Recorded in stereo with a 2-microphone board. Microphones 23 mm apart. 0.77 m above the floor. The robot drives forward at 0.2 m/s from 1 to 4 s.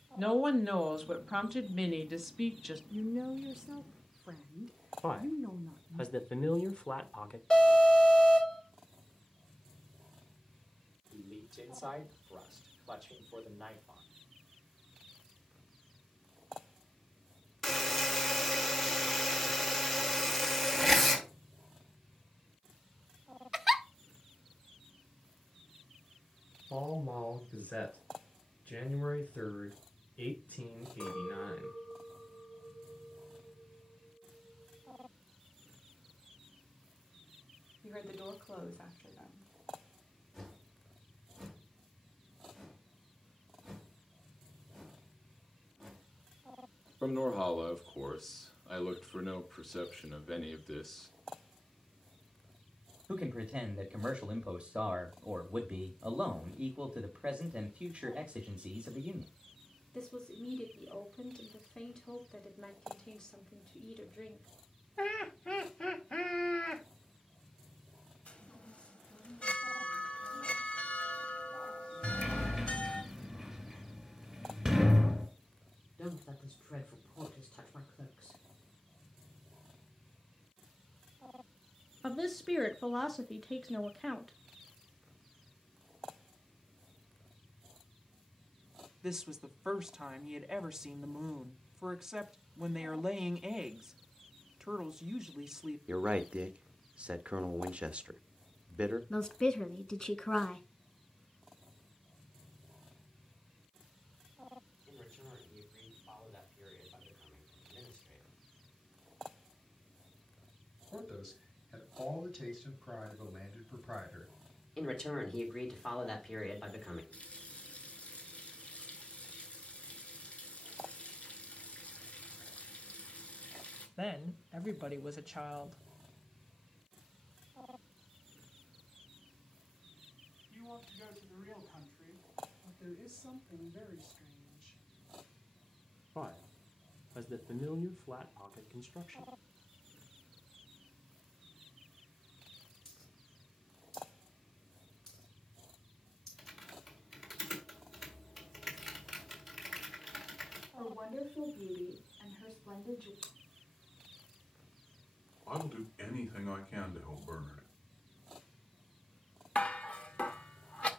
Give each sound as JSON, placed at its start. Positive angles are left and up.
{"t": 0.2, "sound": "a woman speaking", "side_deg": 0, "distance_m": 1.1}
{"t": 2.9, "sound": "a woman speaking", "side_deg": -20, "distance_m": 0.6}
{"t": 5.0, "sound": "a man speaking", "side_deg": 50, "distance_m": 0.7}
{"t": 7.5, "sound": "an alarm", "side_deg": 40, "distance_m": 5.0}
{"t": 11.1, "sound": "a man speaking", "side_deg": 0, "distance_m": 2.5}
{"t": 17.6, "sound": "a buzzer", "side_deg": 5, "distance_m": 1.4}
{"t": 23.5, "sound": "a giggle", "side_deg": -10, "distance_m": 0.6}
{"t": 26.7, "sound": "a man speaking", "side_deg": 80, "distance_m": 3.0}
{"t": 31.0, "sound": "a clink", "side_deg": 30, "distance_m": 4.0}
{"t": 37.8, "sound": "a woman speaking", "side_deg": 65, "distance_m": 1.9}
{"t": 40.3, "sound": "a whoosh", "side_deg": 15, "distance_m": 3.0}
{"t": 47.0, "sound": "a man speaking", "side_deg": 10, "distance_m": 1.4}
{"t": 53.1, "sound": "a man speaking", "side_deg": -40, "distance_m": 1.1}
{"t": 59.9, "sound": "a woman speaking", "side_deg": 35, "distance_m": 1.7}
{"t": 65.0, "sound": "laughter", "side_deg": 40, "distance_m": 1.7}
{"t": 68.3, "sound": "a chime", "side_deg": 60, "distance_m": 0.8}
{"t": 72.0, "sound": "a sliding door", "side_deg": -15, "distance_m": 1.9}
{"t": 76.0, "sound": "a woman speaking", "side_deg": 50, "distance_m": 1.7}
{"t": 82.0, "sound": "a woman speaking", "side_deg": 0, "distance_m": 0.5}
{"t": 89.0, "sound": "a woman speaking", "side_deg": -20, "distance_m": 0.9}
{"t": 95.9, "sound": "a man speaking", "side_deg": -60, "distance_m": 0.6}
{"t": 99.1, "sound": "a woman speaking", "side_deg": 40, "distance_m": 0.9}
{"t": 104.9, "sound": "a man speaking", "side_deg": 40, "distance_m": 5.5}
{"t": 110.9, "sound": "a man speaking", "side_deg": 20, "distance_m": 4.5}
{"t": 114.8, "sound": "a man speaking", "side_deg": 25, "distance_m": 2.0}
{"t": 117.1, "sound": "a running tap", "side_deg": 75, "distance_m": 1.5}
{"t": 124.0, "sound": "a woman speaking", "side_deg": -15, "distance_m": 0.7}
{"t": 130.5, "sound": "a man speaking", "side_deg": 35, "distance_m": 5.5}
{"t": 132.6, "sound": "a woman speaking", "side_deg": 25, "distance_m": 4.5}
{"t": 136.2, "sound": "a man speaking", "side_deg": 10, "distance_m": 0.6}
{"t": 142.8, "sound": "a dropped coin", "side_deg": 15, "distance_m": 4.5}
{"t": 146.4, "sound": "typing on a keyboard", "side_deg": 0, "distance_m": 1.8}
{"t": 150.8, "sound": "a woman speaking", "side_deg": 50, "distance_m": 5.0}
{"t": 153.2, "sound": "chewing", "side_deg": 30, "distance_m": 1.5}
{"t": 155.5, "sound": "a man speaking", "side_deg": 35, "distance_m": 2.5}
{"t": 159.6, "sound": "dishes clattering", "side_deg": 65, "distance_m": 0.8}